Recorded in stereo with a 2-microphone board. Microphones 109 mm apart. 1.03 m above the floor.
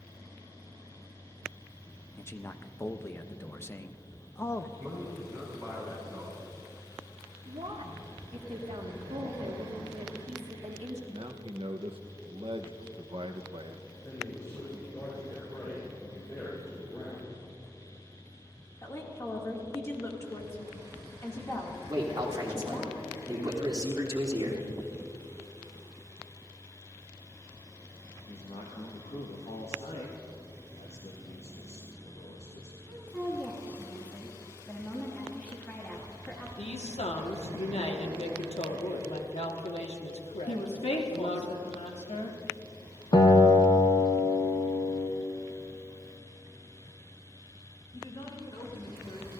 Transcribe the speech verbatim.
And she knocked boldly at the door, saying, "Oh, move just by that door." Why? If they found a hole there with a piece of an inch. Now he noticed ledge divided by it. At length, however, he did look towards her, and she fell. Wait, I'll try this one. Can you put the receiver to his ear? He's not going to prove a false light. That's the reason. Oh, yes. But a moment after she cried out, her out. These sums unite and make the total, if my calculation is correct. He was faithful to the master. He did not even open the door.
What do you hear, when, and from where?
2.2 s a man speaking: 25° left (ahead or behind), 0.7 m
4.8 s a man speaking: 30° left (ahead or behind), 5 m
7.5 s a woman speaking: 75° right (ahead or behind), 1.9 m
11.1 s a man speaking: 55° right (ahead or behind), 0.9 m
14.0 s a man speaking: 30° left (ahead or behind), 4.5 m
18.8 s a woman speaking: 25° left (ahead or behind), 2.5 m
21.9 s a man speaking: 40° right (ahead or behind), 3 m
28.3 s a man speaking: 70° left (ahead or behind), 1.6 m
32.9 s a woman speaking: 15° left (ahead or behind), 2 m
36.6 s a woman speaking: 80° left, 1.7 m
40.5 s a woman speaking: 75° left (ahead or behind), 2.5 m
43.1 s a guitar: 50° left (ahead or behind), 1.3 m
47.9 s a woman speaking: 45° left (ahead or behind), 4.5 m